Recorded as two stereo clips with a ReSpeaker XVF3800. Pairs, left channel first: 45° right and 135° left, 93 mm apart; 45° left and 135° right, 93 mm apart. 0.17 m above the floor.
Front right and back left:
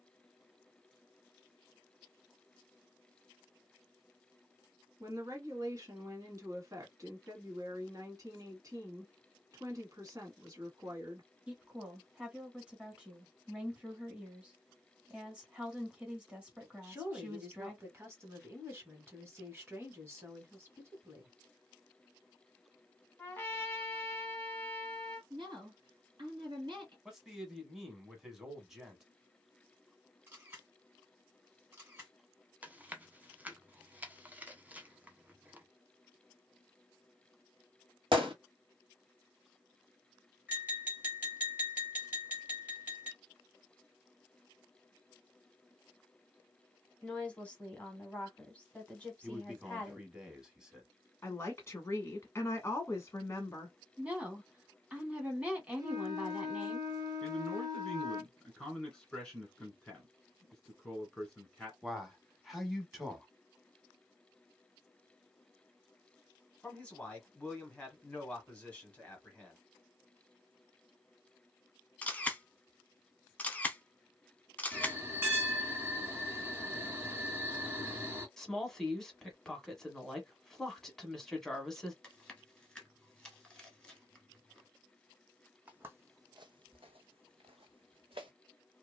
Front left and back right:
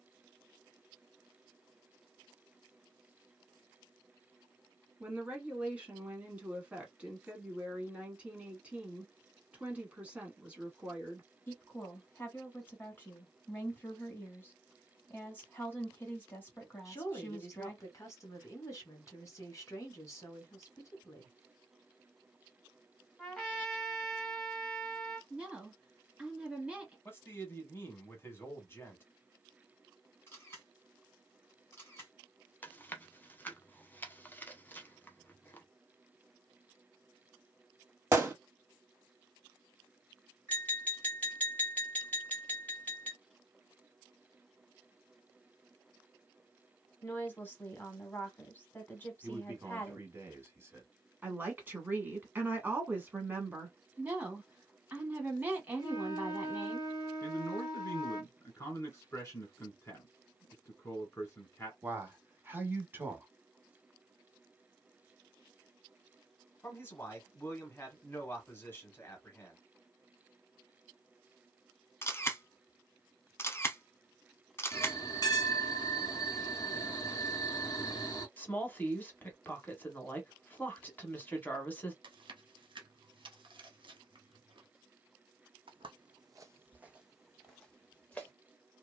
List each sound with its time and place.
5.0 s a woman speaking: 155° left, 1.3 m
11.5 s a woman speaking: 70° left, 1.3 m
16.9 s a woman speaking: 85° left, 1.4 m
23.2 s a trumpet: 20° right, 1.5 m
25.3 s a woman speaking: 150° left, 2.0 m
27.1 s a man speaking: 55° left, 1.1 m
30.3 s a camera shutter: 85° left, 2.0 m
32.6 s chewing: 85° left, 0.6 m
38.1 s a gunshot: 160° left, 1.4 m
40.5 s tapping: 95° left, 1.7 m
47.0 s a woman speaking: 10° left, 1.2 m
49.2 s a man speaking: 150° right, 1.1 m
51.2 s a woman speaking: 85° right, 1.1 m
54.0 s a woman speaking: 170° right, 1.1 m
55.8 s a flute: 85° left, 1.1 m
57.2 s a man speaking: 30° left, 1.6 m
61.8 s a man speaking: 135° right, 1.0 m
66.6 s a man speaking: 15° left, 1.1 m
72.0 s a camera shutter: 15° left, 0.6 m
74.7 s a bell: 75° left, 1.3 m
78.4 s a woman speaking: 30° left, 1.0 m
82.0 s chewing: 125° right, 1.0 m
85.7 s footsteps: 150° right, 0.6 m; by 88.3 s 120° left, 1.3 m